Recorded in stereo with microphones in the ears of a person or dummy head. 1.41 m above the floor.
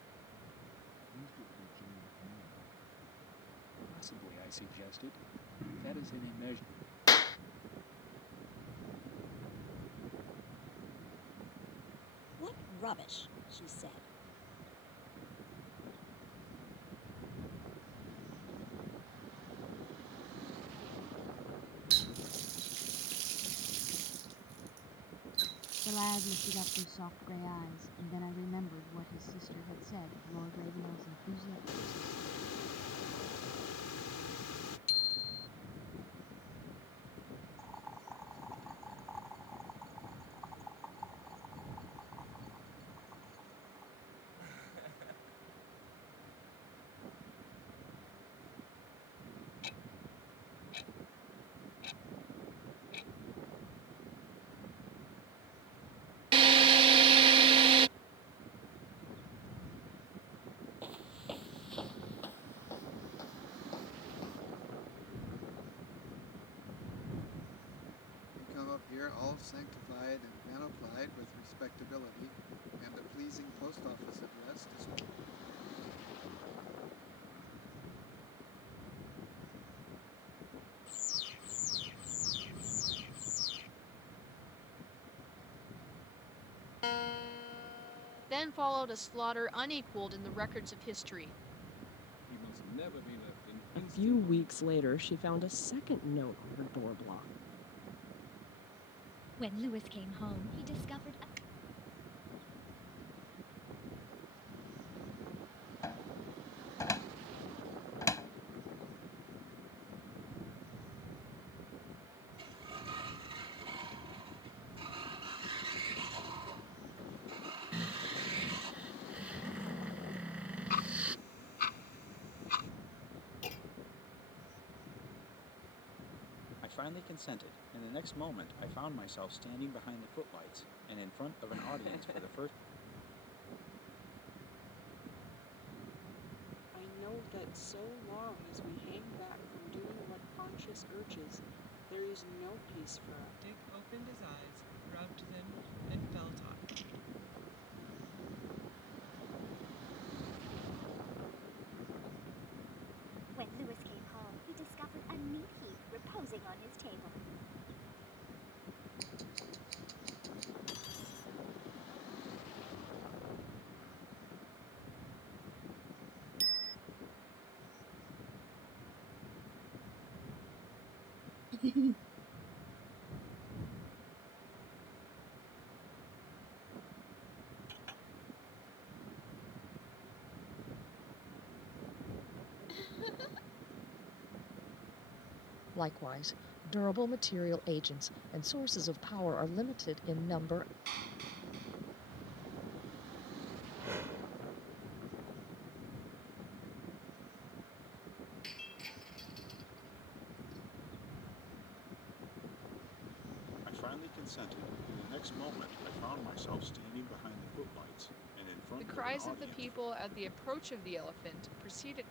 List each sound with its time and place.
1.0 s a man speaking: 15° right (ahead or behind)
3.9 s a man speaking: 20° left (ahead or behind)
5.6 s an explosion: 10° right (ahead or behind)
7.1 s a clap: 25° left (ahead or behind)
12.4 s a woman speaking: 25° left (ahead or behind)
21.9 s a running tap: 60° right (ahead or behind)
25.9 s a woman speaking: 15° left (ahead or behind)
31.7 s a hiss: 80° left
34.9 s a bicycle bell: 75° left (ahead or behind)
37.6 s boiling: centre (ahead or behind)
44.4 s laughter: 70° right (ahead or behind)
49.6 s ticking: 55° left (ahead or behind)
56.3 s a drill: 25° right (ahead or behind)
60.8 s footsteps: 5° right (ahead or behind); by 64.4 s 30° left (ahead or behind)
68.4 s a man speaking: 65° left (ahead or behind)
75.0 s a finger snap: 65° left (ahead or behind)
80.9 s an alarm: 70° left (ahead or behind)
86.8 s a guitar: 50° left (ahead or behind)
88.3 s a woman speaking: 5° right (ahead or behind)
92.3 s a man speaking: 70° left (ahead or behind)
93.8 s a woman speaking: 70° left (ahead or behind)
99.4 s a woman speaking: 5° left (ahead or behind)
101.3 s a finger snap: 45° right (ahead or behind)
105.8 s a cupboard door: 15° left (ahead or behind)
112.4 s a sliding door: 25° right (ahead or behind)
117.7 s snoring: centre (ahead or behind)
120.7 s ticking: 45° left (ahead or behind)
123.4 s a clunk: 45° left (ahead or behind)
126.6 s a man speaking: 20° left (ahead or behind)
131.5 s laughter: 80° left
136.7 s a woman speaking: 25° left (ahead or behind)
143.4 s a woman speaking: 65° right (ahead or behind)
146.7 s a gunshot: 75° right (ahead or behind)
153.4 s a woman speaking: 15° right (ahead or behind)
159.0 s scissors: 60° right (ahead or behind)
160.7 s cutlery clinking: 85° left
166.4 s a bicycle bell: 15° right (ahead or behind)
171.5 s a giggle: 35° right (ahead or behind)
177.7 s a clink: 15° right (ahead or behind)
182.7 s a giggle: 35° left (ahead or behind)
185.8 s a woman speaking: 20° left (ahead or behind)
190.9 s a clap: 45° right (ahead or behind)
193.7 s a whoosh: 15° right (ahead or behind)
198.4 s breaking glass: 5° left (ahead or behind)
203.7 s a man speaking: 25° left (ahead or behind)
208.8 s a woman speaking: 5° right (ahead or behind)